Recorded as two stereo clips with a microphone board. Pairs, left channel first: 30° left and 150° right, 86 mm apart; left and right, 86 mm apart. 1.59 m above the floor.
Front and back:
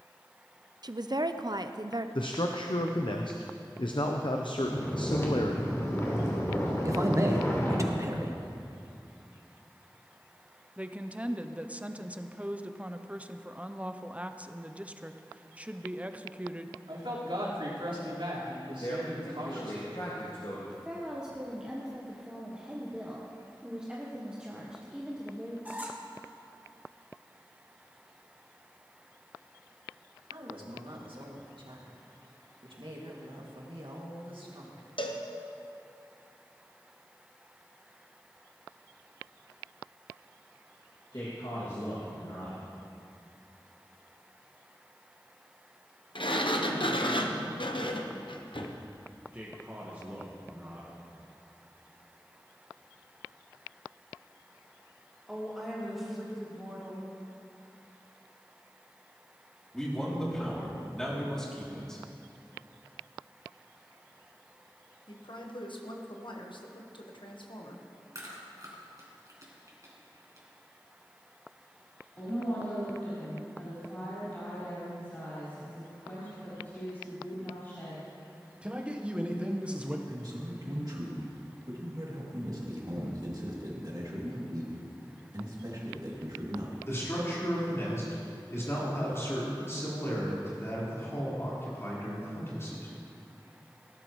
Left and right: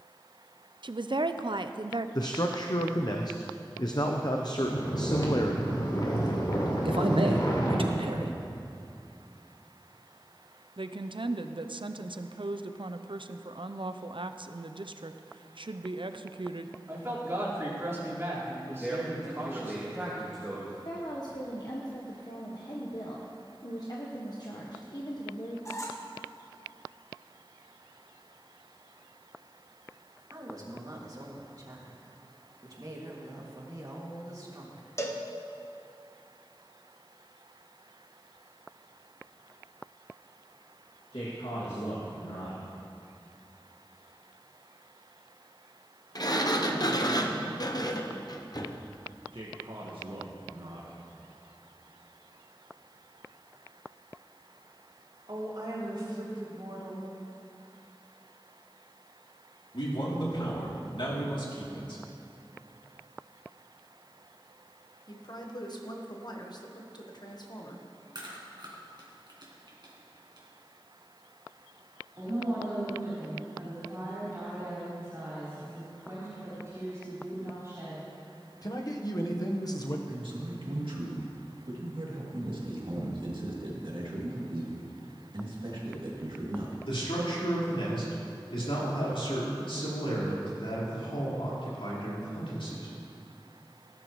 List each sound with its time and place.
0.8 s a woman speaking: 115° right, 0.5 m
2.1 s a man speaking: 50° left, 0.7 m
4.6 s snoring: 80° left, 1.9 m
6.8 s a man speaking: 95° right, 1.1 m
10.8 s a woman speaking: 75° right, 0.6 m
16.9 s a man speaking: 150° right, 4.5 m
18.8 s a man speaking: 5° right, 1.9 m
20.7 s a woman speaking: 130° left, 1.1 m
25.6 s a squeak: 140° left, 1.3 m
30.3 s a woman speaking: 135° right, 2.5 m
35.0 s a cowbell: 35° left, 1.0 m
41.1 s a man speaking: 65° left, 2.5 m
46.1 s a sliding door: 50° left, 0.8 m
49.3 s a man speaking: 80° right, 1.4 m
55.3 s a woman speaking: 60° right, 3.5 m
59.7 s a man speaking: 115° left, 3 m
65.1 s a woman speaking: 50° left, 1.3 m
68.2 s chewing: 110° right, 3 m
72.2 s a woman speaking: 35° right, 5 m
78.6 s a man speaking: 135° left, 1.2 m
80.1 s a man speaking: 110° right, 2.5 m
86.9 s a man speaking: 90° left, 4.5 m